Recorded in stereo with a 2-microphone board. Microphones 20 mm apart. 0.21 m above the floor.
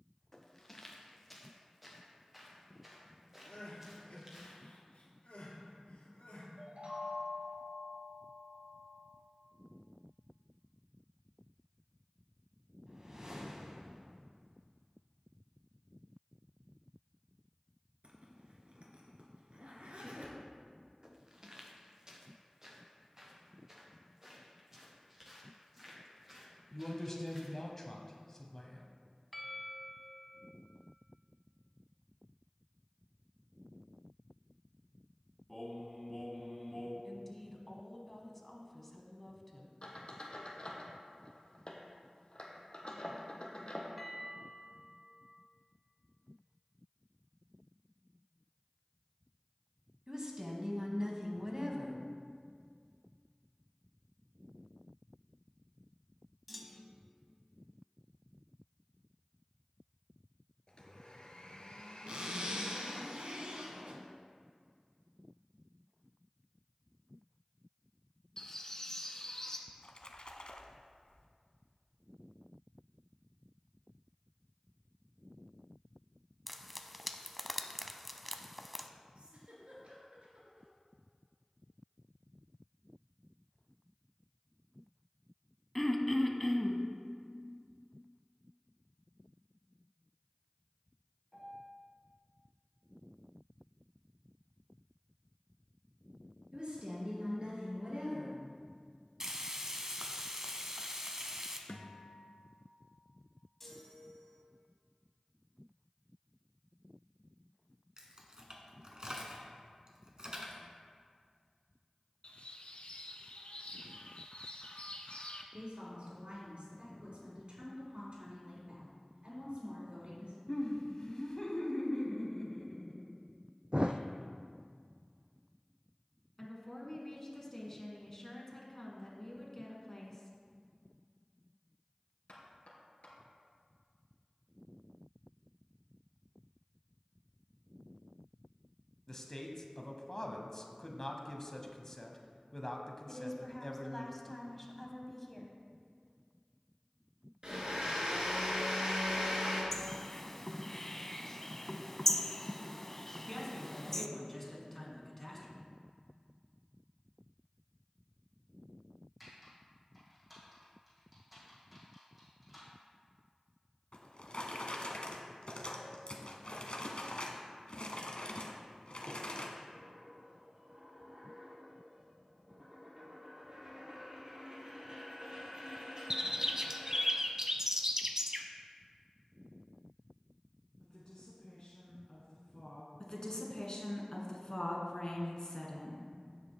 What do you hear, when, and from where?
0.3 s footsteps: 25° left (ahead or behind), 2 m; by 4.5 s 15° right (ahead or behind), 4 m
3.5 s crying: 75° left (ahead or behind), 3 m
6.6 s a chime: 70° right (ahead or behind), 1.9 m
12.9 s a whoosh: 30° right (ahead or behind), 1.6 m
18.0 s a zipper: 70° right (ahead or behind), 1.8 m
21.0 s footsteps: 40° right (ahead or behind), 2.0 m; by 27.6 s 20° right (ahead or behind), 6 m
26.7 s a man speaking: 20° left (ahead or behind), 1.0 m
29.3 s a bell: 5° right (ahead or behind), 1.5 m
35.5 s singing: 5° left (ahead or behind), 2 m
37.0 s a woman speaking: 5° left (ahead or behind), 1.5 m
39.8 s a squeak: 50° left (ahead or behind), 1.6 m
44.0 s a bell: centre (ahead or behind), 1.8 m
50.1 s a woman speaking: 30° right (ahead or behind), 1.6 m
56.5 s a clunk: 10° right (ahead or behind), 0.7 m
60.7 s a blender: 40° left (ahead or behind), 1.7 m
62.1 s a zipper: 50° right (ahead or behind), 1.6 m
68.4 s a bird: 30° left (ahead or behind), 1.0 m
69.7 s a splash: 45° left (ahead or behind), 0.9 m
76.5 s frying: 5° right (ahead or behind), 0.6 m
79.2 s a giggle: 60° right (ahead or behind), 3.5 m
85.8 s throat clearing: 5° left (ahead or behind), 0.8 m
91.3 s a piano: 15° right (ahead or behind), 4 m
96.5 s a woman speaking: 45° right (ahead or behind), 3 m
99.2 s frying: 30° right (ahead or behind), 1.0 m
101.7 s a guitar: 70° left (ahead or behind), 0.9 m
103.6 s a chime: 15° left (ahead or behind), 1.8 m
108.0 s keys jangling: 40° right (ahead or behind), 1.4 m
112.2 s a bird: 65° left (ahead or behind), 1.0 m
115.5 s a woman speaking: 50° right (ahead or behind), 4 m
120.5 s laughter: 25° left (ahead or behind), 1.0 m
123.7 s a thud: 45° right (ahead or behind), 0.7 m
126.4 s a woman speaking: 15° left (ahead or behind), 2 m
132.3 s knocking: 70° left (ahead or behind), 2.5 m
139.1 s a man speaking: 25° left (ahead or behind), 1.0 m
143.1 s a woman speaking: 10° left (ahead or behind), 1.3 m
147.4 s a blender: 50° right (ahead or behind), 3 m
149.7 s a bird: 10° left (ahead or behind), 0.6 m
153.3 s a man speaking: 20° left (ahead or behind), 2.5 m
159.2 s typing on a keyboard: centre (ahead or behind), 4 m
163.9 s a drawer: 55° left (ahead or behind), 1.1 m
169.7 s a dropped coin: 30° right (ahead or behind), 3 m
176.1 s a bird: 25° right (ahead or behind), 0.8 m
180.8 s a woman speaking: 40° left (ahead or behind), 1.8 m
183.0 s a woman speaking: 40° left (ahead or behind), 2 m